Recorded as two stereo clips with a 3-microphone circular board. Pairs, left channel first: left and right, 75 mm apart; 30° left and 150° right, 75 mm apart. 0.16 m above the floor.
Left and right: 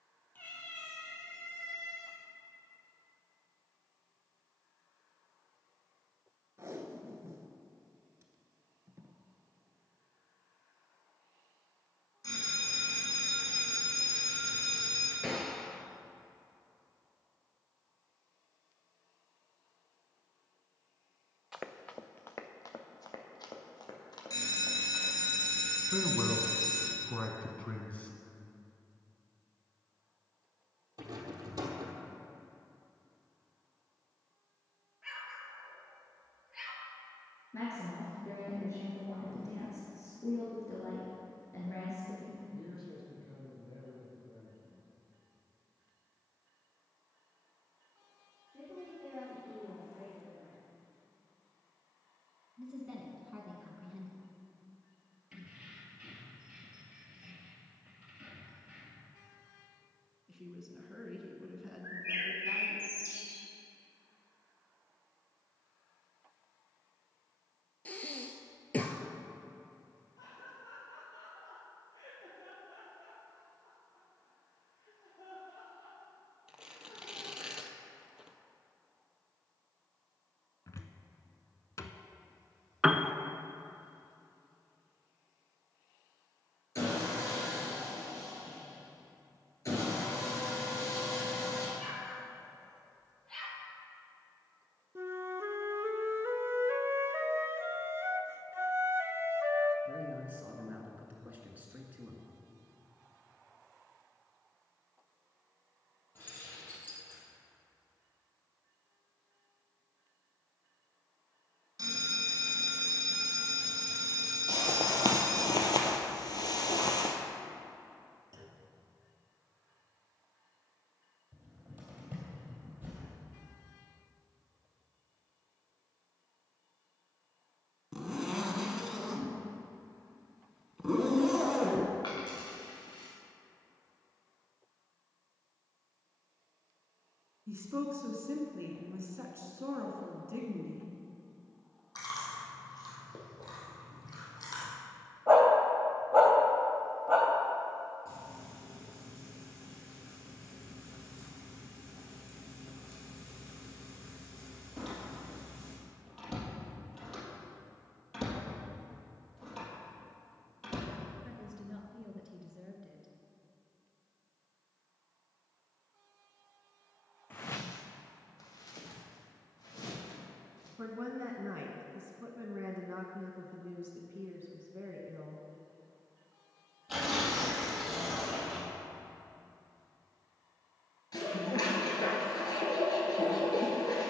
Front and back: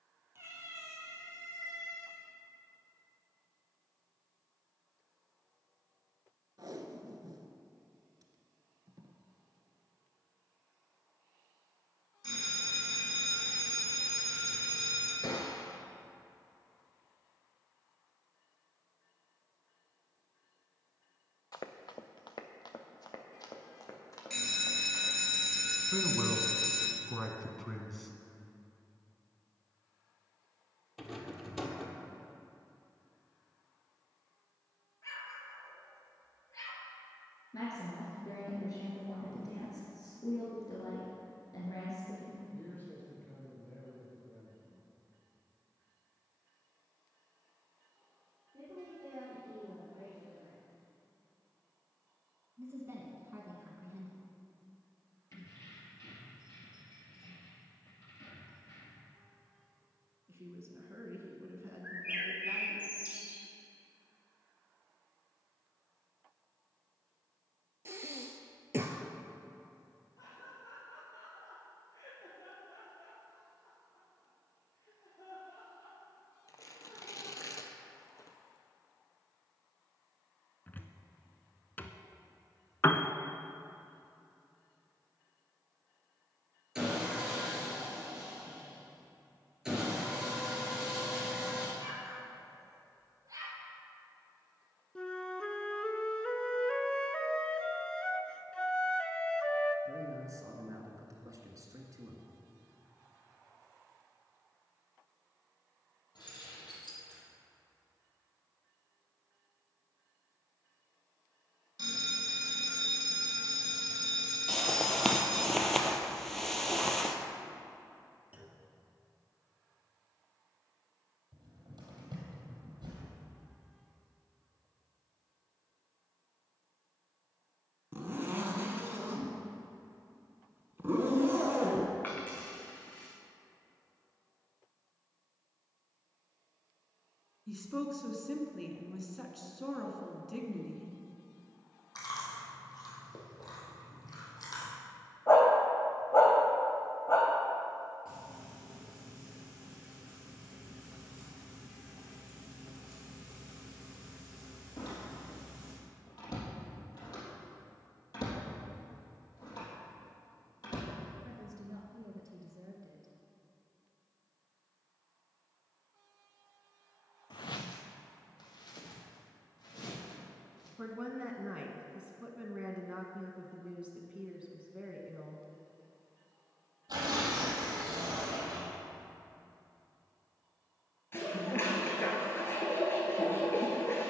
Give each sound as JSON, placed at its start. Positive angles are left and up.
{"t": 0.3, "sound": "a cat meowing", "azimuth_deg": 155, "distance_m": 2.5}
{"t": 6.6, "sound": "tape being pulled", "azimuth_deg": -135, "distance_m": 0.9}
{"t": 12.2, "sound": "a bell", "azimuth_deg": 55, "distance_m": 3.5}
{"t": 15.2, "sound": "a gunshot", "azimuth_deg": 10, "distance_m": 0.8}
{"t": 21.5, "sound": "running footsteps", "azimuth_deg": -5, "distance_m": 0.8}
{"t": 24.3, "sound": "a bell", "azimuth_deg": 115, "distance_m": 1.5}
{"t": 25.9, "sound": "a man speaking", "azimuth_deg": 120, "distance_m": 1.1}
{"t": 31.0, "sound": "a rattle", "azimuth_deg": -60, "distance_m": 1.4}
{"t": 35.0, "sound": "an explosion", "azimuth_deg": -10, "distance_m": 2.0}
{"t": 37.5, "sound": "a woman speaking", "azimuth_deg": 50, "distance_m": 2.5}
{"t": 42.5, "sound": "a man speaking", "azimuth_deg": 95, "distance_m": 3.5}
{"t": 48.5, "sound": "a woman speaking", "azimuth_deg": -165, "distance_m": 3.5}
{"t": 52.6, "sound": "a woman speaking", "azimuth_deg": -160, "distance_m": 1.7}
{"t": 55.3, "sound": "keys jangling", "azimuth_deg": -15, "distance_m": 2.0}
{"t": 60.3, "sound": "a woman speaking", "azimuth_deg": -170, "distance_m": 1.6}
{"t": 61.8, "sound": "a bird", "azimuth_deg": -100, "distance_m": 1.9}
{"t": 67.8, "sound": "breathing", "azimuth_deg": 160, "distance_m": 0.9}
{"t": 70.2, "sound": "laughter", "azimuth_deg": 65, "distance_m": 3.0}
{"t": 76.5, "sound": "tearing paper", "azimuth_deg": -10, "distance_m": 0.9}
{"t": 80.7, "sound": "a cupboard door", "azimuth_deg": 85, "distance_m": 0.6}
{"t": 82.8, "sound": "a piano", "azimuth_deg": -10, "distance_m": 0.6}
{"t": 86.8, "sound": "sawing", "azimuth_deg": 130, "distance_m": 3.5}
{"t": 91.8, "sound": "an explosion", "azimuth_deg": 175, "distance_m": 2.0}
{"t": 95.0, "sound": "a flute", "azimuth_deg": -45, "distance_m": 0.6}
{"t": 99.8, "sound": "a man speaking", "azimuth_deg": -145, "distance_m": 1.7}
{"t": 106.2, "sound": "keys jangling", "azimuth_deg": 35, "distance_m": 3.5}
{"t": 111.8, "sound": "a bell", "azimuth_deg": -125, "distance_m": 1.1}
{"t": 114.5, "sound": "a whoosh", "azimuth_deg": 115, "distance_m": 1.0}
{"t": 118.3, "sound": "a clunk", "azimuth_deg": -90, "distance_m": 1.4}
{"t": 121.3, "sound": "a cupboard door", "azimuth_deg": -155, "distance_m": 3.0}
{"t": 127.9, "sound": "a zipper", "azimuth_deg": -170, "distance_m": 1.3}
{"t": 132.0, "sound": "a dropped coin", "azimuth_deg": 95, "distance_m": 1.9}
{"t": 137.5, "sound": "a woman speaking", "azimuth_deg": -55, "distance_m": 1.4}
{"t": 141.9, "sound": "chewing", "azimuth_deg": 60, "distance_m": 2.5}
{"t": 145.3, "sound": "a dog barking", "azimuth_deg": -20, "distance_m": 3.0}
{"t": 148.1, "sound": "frying", "azimuth_deg": 135, "distance_m": 4.0}
{"t": 154.8, "sound": "a door slam", "azimuth_deg": 5, "distance_m": 3.5}
{"t": 161.2, "sound": "a woman speaking", "azimuth_deg": -170, "distance_m": 1.8}
{"t": 167.3, "sound": "footsteps", "azimuth_deg": 25, "distance_m": 0.7}
{"t": 170.8, "sound": "a woman speaking", "azimuth_deg": -85, "distance_m": 1.1}
{"t": 176.9, "sound": "tearing paper", "azimuth_deg": -175, "distance_m": 3.5}
{"t": 181.1, "sound": "dishes clattering", "azimuth_deg": 85, "distance_m": 2.0}